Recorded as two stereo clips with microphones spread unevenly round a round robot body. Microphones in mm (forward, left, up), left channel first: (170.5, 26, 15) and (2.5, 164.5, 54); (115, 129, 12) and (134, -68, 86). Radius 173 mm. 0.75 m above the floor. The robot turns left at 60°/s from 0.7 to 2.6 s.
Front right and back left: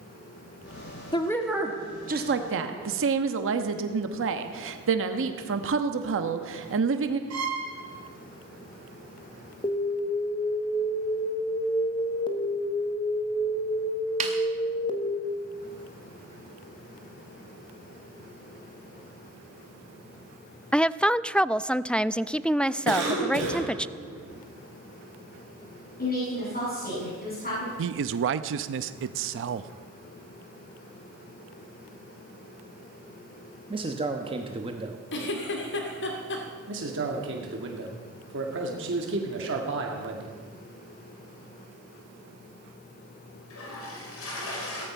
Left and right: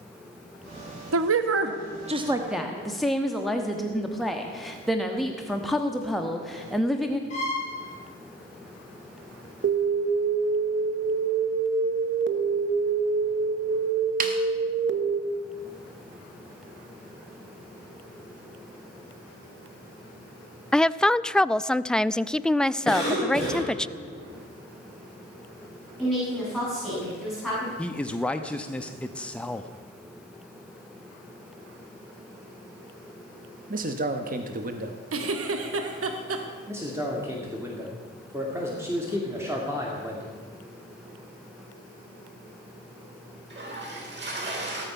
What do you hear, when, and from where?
1.1 s a woman speaking: 100° right, 1.1 m; by 7.2 s 170° left, 1.1 m
7.3 s a violin: 160° left, 3 m
9.6 s an alarm: 75° right, 1.4 m
14.2 s a snare drum: 150° right, 0.8 m
20.7 s a woman speaking: 35° left, 0.5 m
22.9 s a cough: straight behind, 3.5 m
26.0 s a woman speaking: 5° left, 7.5 m
27.8 s a man speaking: 160° left, 0.5 m
33.7 s a man speaking: 145° right, 1.0 m
35.1 s a giggle: 75° right, 1.9 m
36.7 s a man speaking: 175° right, 2 m
43.5 s a toilet flushing: 50° right, 4 m